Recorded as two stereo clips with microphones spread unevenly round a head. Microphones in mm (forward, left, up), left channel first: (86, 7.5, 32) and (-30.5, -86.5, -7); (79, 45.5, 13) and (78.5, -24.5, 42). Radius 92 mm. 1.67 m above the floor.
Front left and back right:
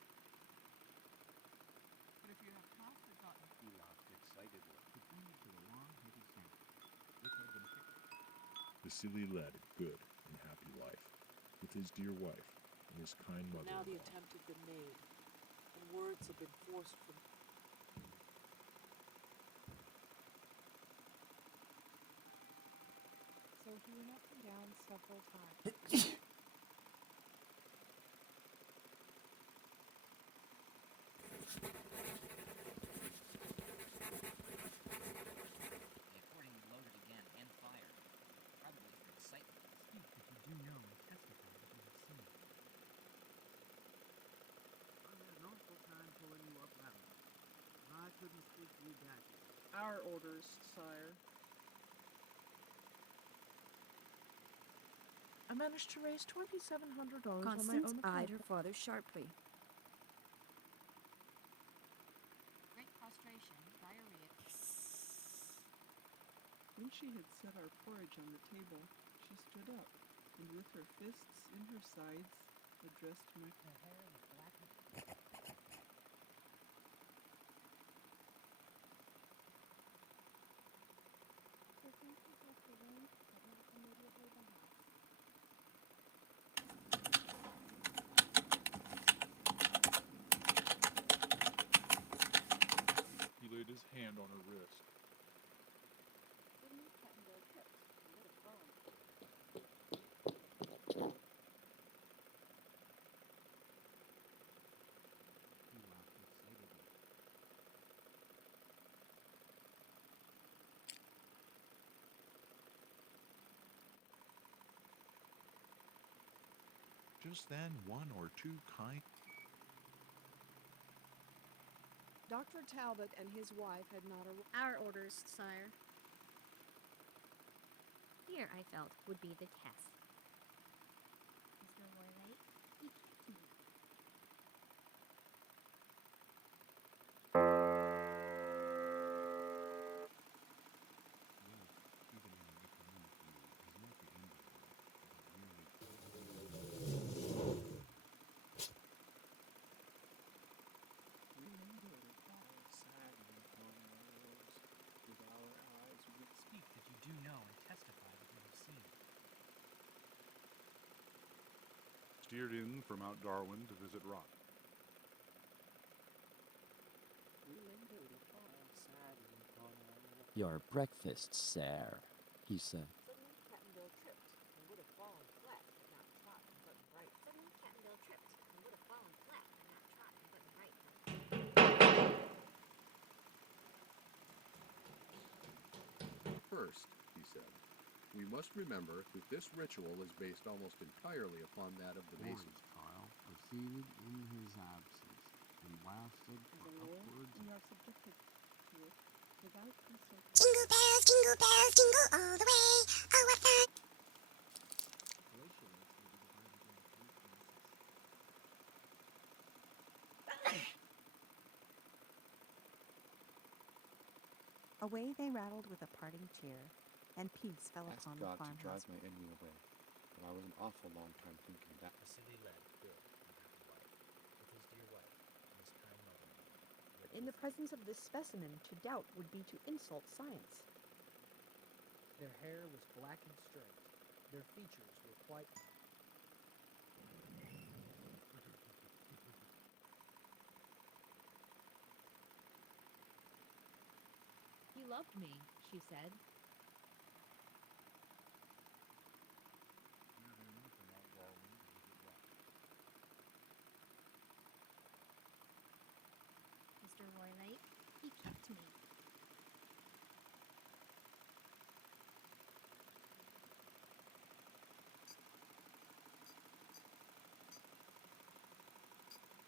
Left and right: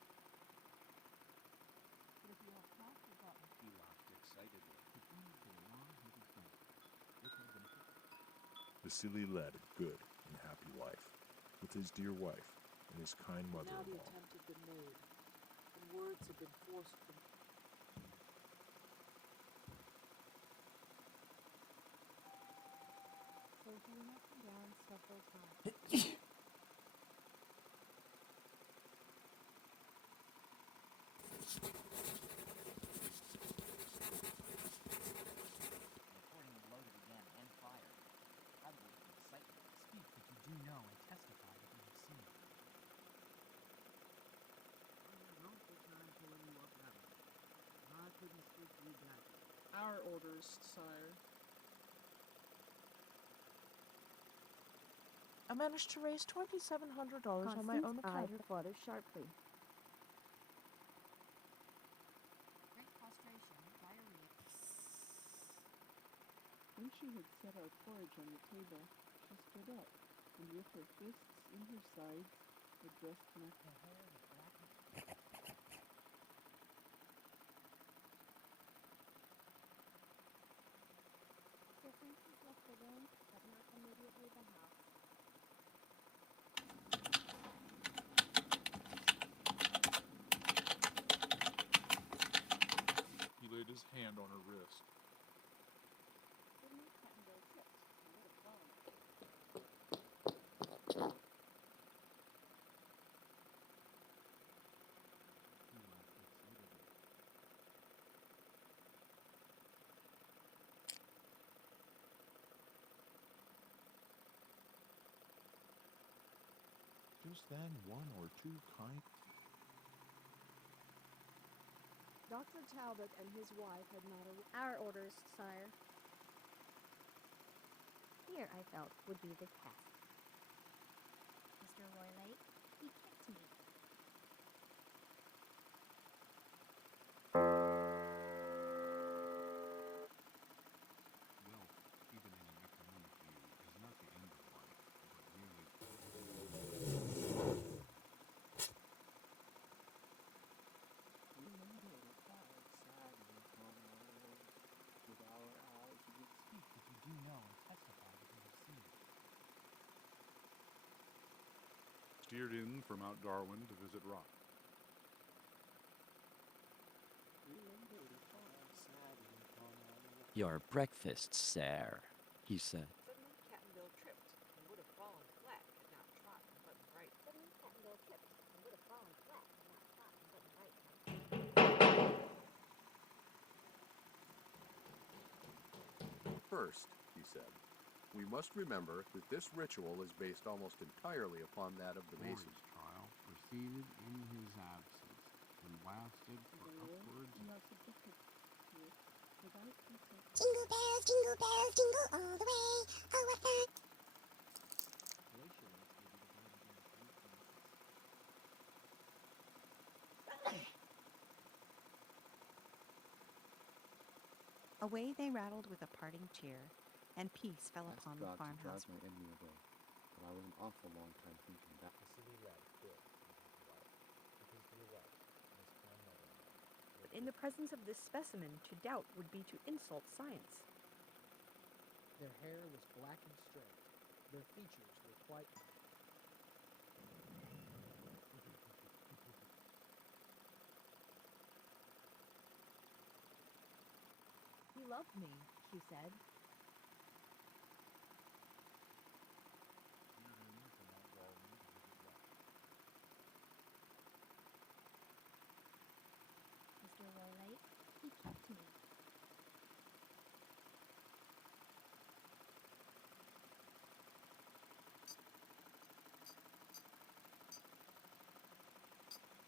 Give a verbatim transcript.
But if you have half forgotten... He laughed excitedly. The thing to a long, heavy thing. Which had been fixed. Vasily led a good and happy life, with his dear wife and his kind mother-in-law. Now the attempt had been made, and words had been forced from... So he went up and down several times. Our orders, sire. I managed to raise twenty-seven hundred dollars on my own account. Constance eyed her father sharply. Great prostration, diarrhea. When she had set our porridge on the table, she stood up, and with her fists in her sides, addressed me. Her hair was black and... He laid his hand on her wrist. Just then, one or two kind... Doctor Talbot and his wife had not... Our orders, sire. Here, I felt, would be the test. Mister Roylake, he kicked me. Steered in from Mount Darwin to visit Rock. Your breakfast, sir, he said. Suddenly, Captain Bill tripped and would have fallen flat had not Trot and Button Bright. Suddenly, Captain Bill tripped and would have fallen flat had not Trot and Button Bright. First, he said, we must remember that this ritual is based almost entirely upon that of the Masons. Trial proceeded in his absence and lasted for upwards of... Jingle bells, jingle bells, jingle all the way. Oh, what fun! Away they rattled with a parting cheer, and peace fell That's upon the farmhouse. My enemy away, but I was an awful long time thinking that. Vasily led good and happy life, with his dear wife and his kind mother-in-law. But in the presence of this specimen, to doubt would be to insult science. Their hair was black and straight. Their features were quite... He loved me, she said. Mister Roylake, he kept me.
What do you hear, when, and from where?
2.2 s a woman speaking: 140° right
3.6 s a man speaking: 115° left
4.9 s a man speaking: 105° right
6.8 s a chime: 105° right
8.8 s a man speaking: 35° left
13.5 s a woman speaking: 95° right
16.2 s a thud: 100° left
22.2 s a flute: 50° left
23.6 s a woman speaking: 95° right
25.6 s a sneeze: 145° left
31.2 s writing: 120° left
36.1 s a man speaking: 170° left
39.8 s a man speaking: 50° left
45.0 s a man speaking: 65° right
49.7 s a woman speaking: 120° left
55.5 s a woman speaking: 50° left
57.4 s a woman speaking: 160° right
62.7 s a woman speaking: 50° right
64.4 s a hiss: 85° right
66.8 s a woman speaking: 150° right
73.6 s a man speaking: 140° left
74.9 s a zipper: 30° right
81.8 s a woman speaking: 15° left
86.6 s typing on a keyboard: 55° right
93.4 s a man speaking: 95° left
96.6 s a woman speaking: 115° left
98.9 s running footsteps: 15° left; by 101.2 s 70° left
105.7 s a man speaking: 85° right
110.9 s crushing: 45° left
117.2 s a man speaking: 115° right
119.1 s a microwave: 110° right
122.3 s a woman speaking: 100° right
124.5 s a woman speaking: 175° right
128.3 s a woman speaking: 170° right
131.6 s a woman speaking: 30° left
137.3 s a piano: 60° right
141.4 s a man speaking: 15° left
145.8 s tape being pulled: 20° left
151.3 s a woman speaking: 170° left
156.3 s a man speaking: 130° right
162.2 s a man speaking: 30° right
167.4 s a woman speaking: 145° left
170.3 s a man speaking: 5° right
173.0 s a woman speaking: 20° right
177.2 s a woman speaking: 160° right
181.1 s hammering: 150° left
186.5 s a man speaking: 30° left
192.2 s a man speaking: 25° right
196.5 s a woman speaking: 95° right
200.3 s singing: 130° right
203.8 s chewing: 45° right
205.3 s a man speaking: 145° left
210.3 s a sneeze: 110° right
214.8 s a woman speaking: 25° right
217.9 s a man speaking: 95° right
222.0 s a man speaking: 145° right
227.0 s a woman speaking: 25° right
232.2 s a man speaking: 140° left
235.6 s a guitar: 155° left
237.0 s a squeak: 120° right
238.3 s laughter: 145° right
244.8 s a woman speaking: 160° left
250.1 s a man speaking: 115° left
256.8 s a woman speaking: 120° right
258.2 s a thud: 160° right
265.1 s a clink: 75° left